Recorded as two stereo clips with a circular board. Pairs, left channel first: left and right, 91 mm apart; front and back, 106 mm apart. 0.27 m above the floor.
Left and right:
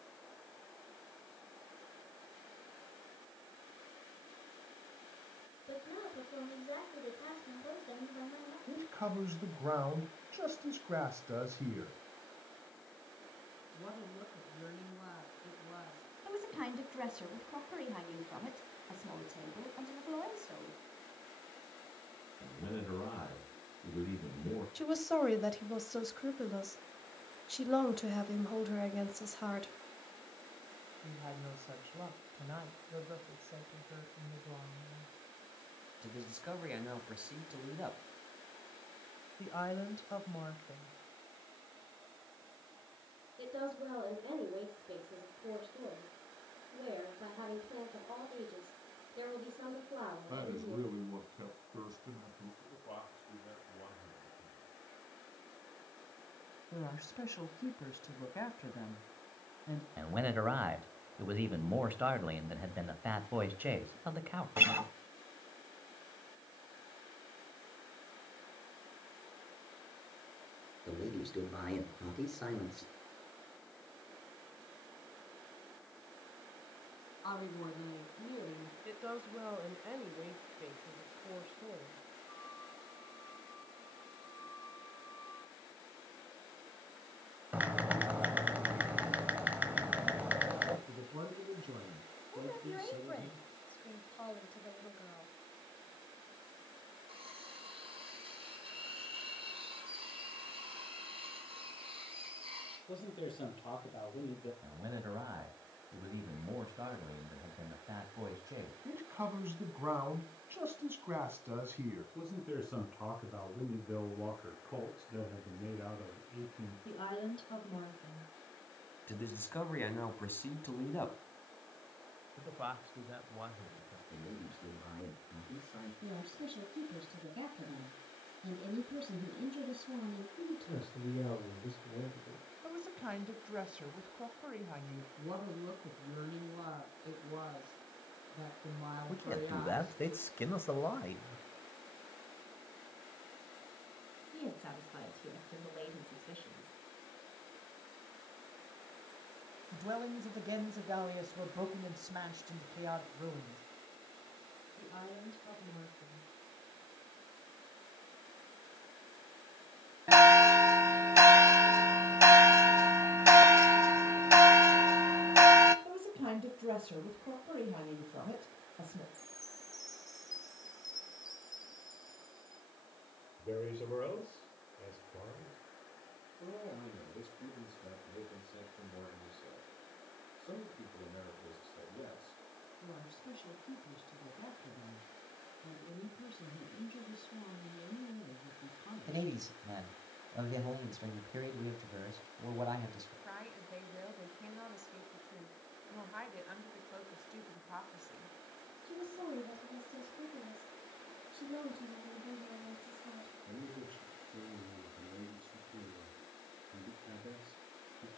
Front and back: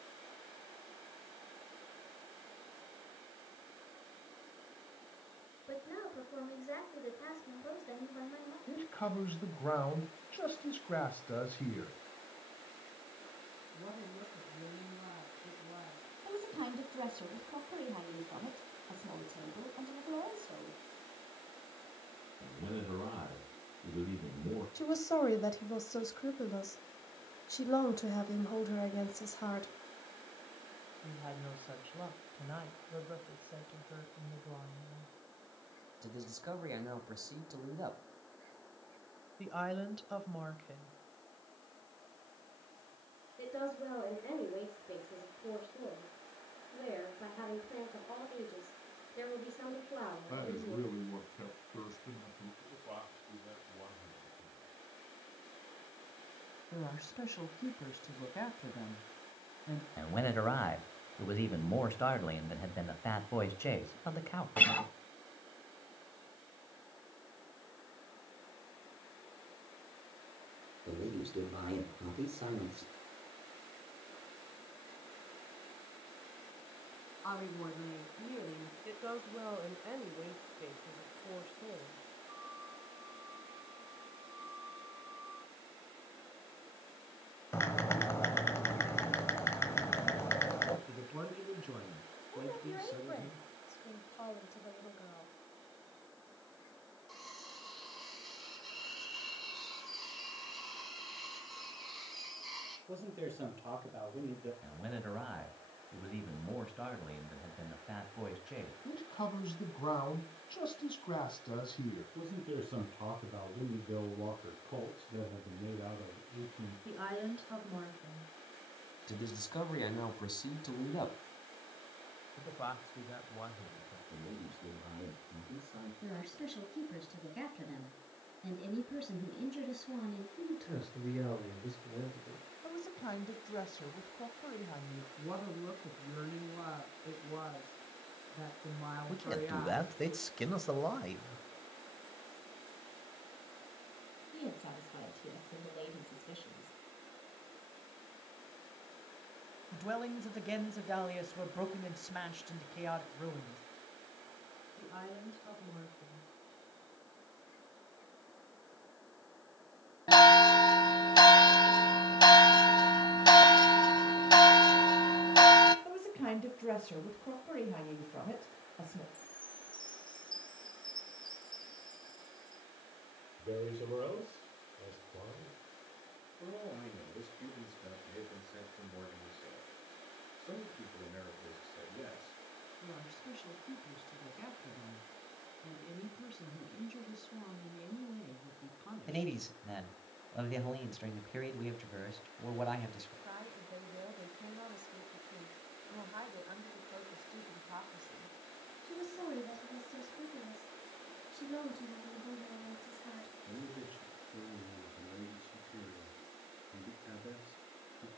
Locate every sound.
5.7 s a woman speaking: 60° left, 3.5 m
8.7 s a man speaking: 60° right, 1.0 m
13.7 s a woman speaking: straight behind, 3.5 m
16.2 s a woman speaking: 170° right, 2.5 m
22.4 s a man speaking: 165° left, 4 m
24.8 s a woman speaking: straight ahead, 1.2 m
31.0 s a woman speaking: 120° right, 1.6 m
36.0 s a man speaking: 160° right, 1.6 m
39.4 s a woman speaking: 95° left, 1.1 m
43.4 s a woman speaking: 60° right, 4 m
50.3 s a man speaking: 50° right, 1.8 m
52.6 s a man speaking: 105° left, 5.5 m
56.7 s a woman speaking: 50° left, 1.4 m
60.0 s a man speaking: 40° right, 1.0 m
64.6 s a guitar: 60° right, 0.7 m
70.9 s a man speaking: 175° left, 4 m
77.2 s a woman speaking: 65° left, 2.5 m
78.8 s a woman speaking: 140° right, 0.9 m
82.3 s a flute: 135° left, 4 m
87.5 s typing on a keyboard: 35° right, 1.2 m
90.9 s a man speaking: 100° right, 2.5 m
92.3 s a woman speaking: 35° left, 1.5 m
97.1 s cutlery clinking: 90° right, 5.5 m
102.9 s a man speaking: 115° left, 5 m
104.6 s a man speaking: 100° right, 1.6 m
108.8 s a man speaking: 30° right, 1.7 m
112.2 s a man speaking: 175° right, 2 m
116.8 s a woman speaking: 105° left, 3.5 m
119.1 s a man speaking: 30° left, 1.7 m
122.4 s a man speaking: 35° right, 1.0 m
124.1 s a man speaking: 170° left, 4 m
126.0 s a woman speaking: 95° right, 5 m
130.4 s a man speaking: 95° left, 5 m
132.6 s a woman speaking: 15° right, 1.2 m
135.2 s a woman speaking: 110° right, 3 m
139.1 s a man speaking: 80° left, 1.0 m
144.3 s a woman speaking: 15° left, 3 m
149.7 s a man speaking: 90° right, 1.3 m
154.8 s a woman speaking: 115° left, 4.5 m
160.1 s a bell: 35° right, 0.8 m
165.8 s a woman speaking: 80° right, 4.5 m
169.1 s a chime: 40° left, 2 m
173.4 s a man speaking: 155° left, 6 m
176.4 s a man speaking: 95° left, 4.5 m
182.8 s a woman speaking: 85° left, 3 m
189.1 s a man speaking: 90° right, 1.9 m
193.2 s a woman speaking: 170° right, 1.7 m
198.8 s a woman speaking: 90° right, 5 m
203.5 s a man speaking: 105° right, 3.5 m